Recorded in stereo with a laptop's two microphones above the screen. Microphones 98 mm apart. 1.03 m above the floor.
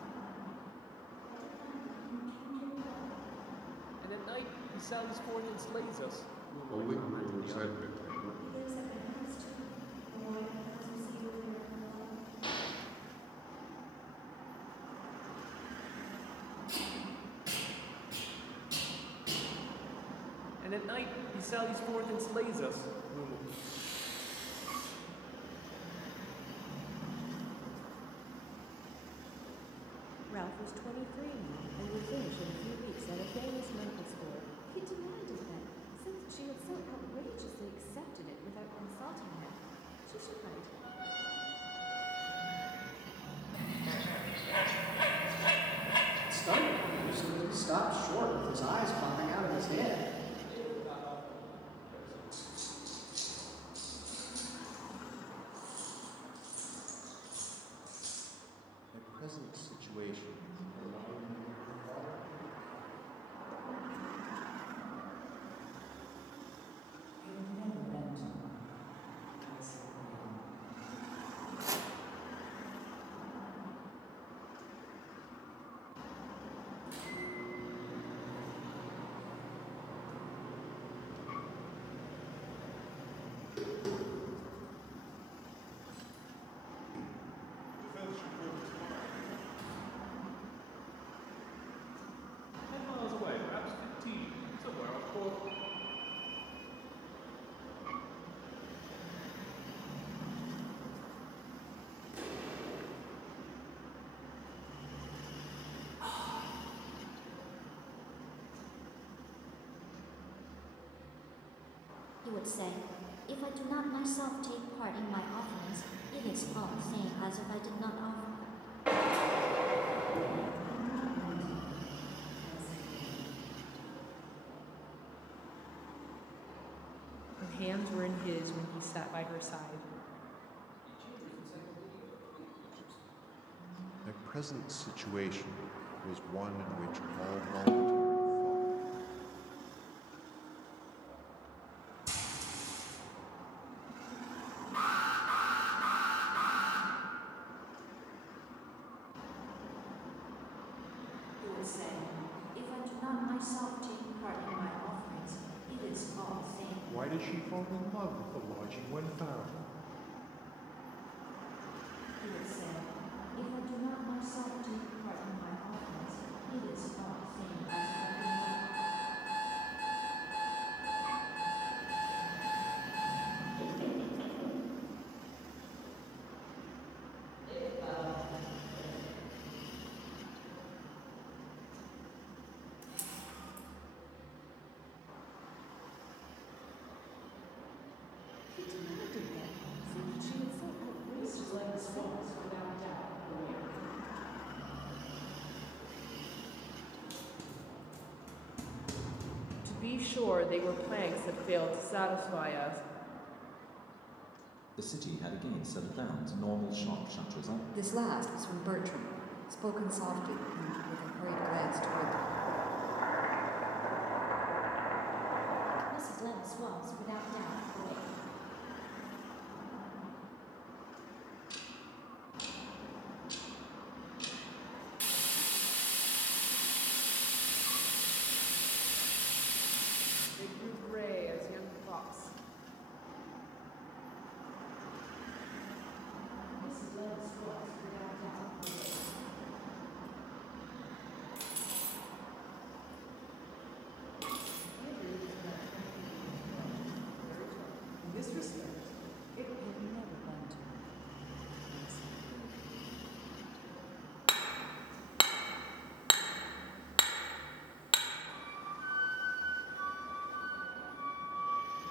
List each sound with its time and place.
1.2 s a woman speaking: 65° left (ahead or behind), 3.5 m; by 3.1 s 85° left, 4 m
4.0 s a man speaking: 40° left (ahead or behind), 0.5 m
6.7 s a man speaking: 10° right (ahead or behind), 0.8 m
8.4 s a woman speaking: 65° right (ahead or behind), 2.5 m
12.4 s an explosion: 55° left (ahead or behind), 0.6 m
16.7 s tape being pulled: 40° right (ahead or behind), 3 m
20.6 s a man speaking: 25° right (ahead or behind), 0.9 m
23.5 s tearing paper: 75° left (ahead or behind), 2.5 m
30.3 s a woman speaking: 25° left (ahead or behind), 0.6 m
34.7 s a woman speaking: 25° left (ahead or behind), 0.7 m
40.8 s a trumpet: 60° left (ahead or behind), 2.5 m
43.5 s a bird: 50° left (ahead or behind), 0.9 m
46.3 s a man speaking: 45° right (ahead or behind), 1.7 m
50.5 s a man speaking: 50° left (ahead or behind), 1.8 m
52.3 s a dropped coin: 40° right (ahead or behind), 3 m
58.9 s a man speaking: 55° right (ahead or behind), 0.7 m
60.8 s a man speaking: 15° right (ahead or behind), 2 m
67.2 s a woman speaking: 20° left (ahead or behind), 2.5 m
71.6 s chopping: 35° right (ahead or behind), 0.6 m
76.9 s a microwave: 20° right (ahead or behind), 2 m
83.4 s tapping: centre (ahead or behind), 2.5 m
87.7 s a man speaking: 5° left (ahead or behind), 2.5 m
89.6 s a gunshot: 55° right (ahead or behind), 2.5 m
92.7 s a man speaking: 40° left (ahead or behind), 0.7 m
95.5 s a ringtone: 25° left (ahead or behind), 2 m
102.1 s an explosion: 15° right (ahead or behind), 0.6 m
106.0 s whispering: 30° right (ahead or behind), 1.6 m
112.2 s a woman speaking: 50° left (ahead or behind), 0.9 m
118.9 s a drill: 15° right (ahead or behind), 1.4 m
120.6 s a woman speaking: 10° right (ahead or behind), 2.5 m
127.4 s a woman speaking: 20° left (ahead or behind), 0.7 m
130.8 s a man speaking: 75° left (ahead or behind), 2 m
134.1 s a man speaking: 5° right (ahead or behind), 0.5 m
137.7 s a guitar: 80° left, 0.7 m
142.1 s frying: 35° right (ahead or behind), 1.7 m
144.7 s an alarm: 15° left (ahead or behind), 2.5 m
151.4 s a woman speaking: 25° right (ahead or behind), 2.5 m
156.9 s a man speaking: 10° right (ahead or behind), 0.7 m
162.2 s a woman speaking: 85° left, 1.0 m
167.7 s an alarm clock: 25° left (ahead or behind), 1.8 m
173.6 s knocking: 15° left (ahead or behind), 4 m
177.4 s a man speaking: 10° left (ahead or behind), 4 m
182.8 s a camera shutter: 25° right (ahead or behind), 1.5 m
188.5 s a woman speaking: 30° left (ahead or behind), 0.8 m
191.2 s a woman speaking: 85° left, 1.6 m
197.1 s tape being pulled: 25° right (ahead or behind), 1.3 m
199.7 s a woman speaking: 20° left (ahead or behind), 0.6 m
204.8 s a man speaking: 45° left (ahead or behind), 0.7 m
207.7 s a woman speaking: 50° right (ahead or behind), 1.0 m
211.3 s chopping: 80° left, 1.1 m
215.9 s a woman speaking: 40° left (ahead or behind), 0.9 m
221.5 s ticking: 50° left (ahead or behind), 1.0 m
225.0 s frying: 15° left (ahead or behind), 0.6 m
230.4 s a woman speaking: 25° left (ahead or behind), 0.7 m
236.6 s a woman speaking: 60° left (ahead or behind), 3.5 m
238.6 s cutlery clinking: 75° right (ahead or behind), 1.4 m
244.8 s a woman speaking: 40° left (ahead or behind), 1.5 m
248.0 s a woman speaking: 35° right (ahead or behind), 1.7 m
249.6 s a woman speaking: 65° right (ahead or behind), 0.7 m
254.3 s hammering: 60° left (ahead or behind), 0.6 m
258.3 s a flute: 50° right (ahead or behind), 4 m